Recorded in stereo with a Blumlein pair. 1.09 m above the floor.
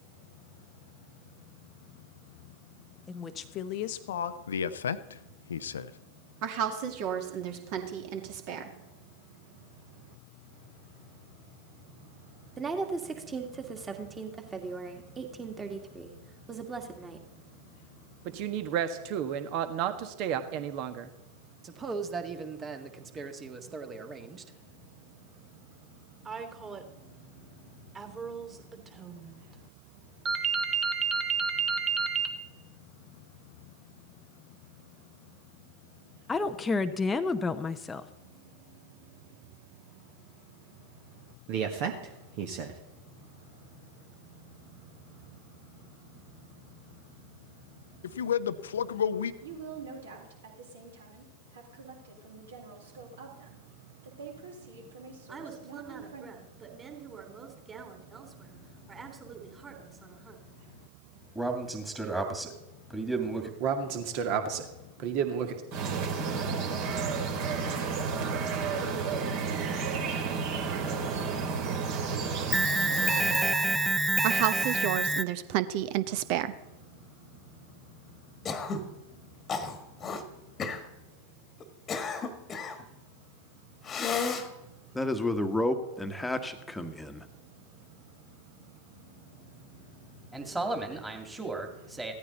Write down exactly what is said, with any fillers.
In which Phileas Fogg... The effect, he said. Our house is yours, and there's plenty and to spare. The night of the sixteenth to the seventeenth of February, eighteen thirty-three, was a blessed night. But you need rest, too, and ought not to stay up any longer. Suppose that even then the conspiracy was thoroughly arranged. I call it Averil's Atonement. I don't care a damn about myself. The effect, he said. If you had the pluck of a wheat... You will, no doubt, at the same time, have collected from the general scope of them, that they proceed from a source... I was plumb out of breath, but men who are most gallant elsewhere are absolutely heartless on a hunt. Robinson stood opposite, but he didn't look at... Robinson stood opposite, but he didn't look at... Our house is yours, and there's plenty and to spare. That is where the rope and hatchet come in. And Solomon, I am sure, saith,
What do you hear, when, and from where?
3.1 s a woman speaking: 15° left, 1.0 m; by 4.4 s 65° left, 1.1 m
4.5 s a man speaking: 65° left, 0.7 m
6.4 s a woman speaking: 45° right, 2.5 m
12.6 s a woman speaking: 15° right, 2.5 m
18.2 s a woman speaking: 40° right, 1.5 m
21.6 s a man speaking: 20° right, 1.7 m
26.2 s a woman speaking: 20° right, 3 m
30.2 s a ringtone: 20° right, 1.2 m
36.3 s a woman speaking: 15° left, 0.7 m
41.5 s a man speaking: 45° right, 1.5 m
48.0 s a man speaking: 65° left, 0.7 m
49.4 s a woman speaking: 65° right, 4 m
55.3 s a woman speaking: 15° right, 3.5 m
61.4 s a man speaking: 10° right, 2.5 m
63.6 s a man speaking: 45° right, 2 m
65.7 s a bird: 45° right, 3 m
72.5 s an alarm: 5° right, 0.6 m
74.2 s a woman speaking: 45° right, 0.9 m
78.5 s throat clearing: 25° left, 1.6 m
85.0 s a man speaking: 5° left, 1.5 m
90.3 s a man speaking: 5° right, 2.5 m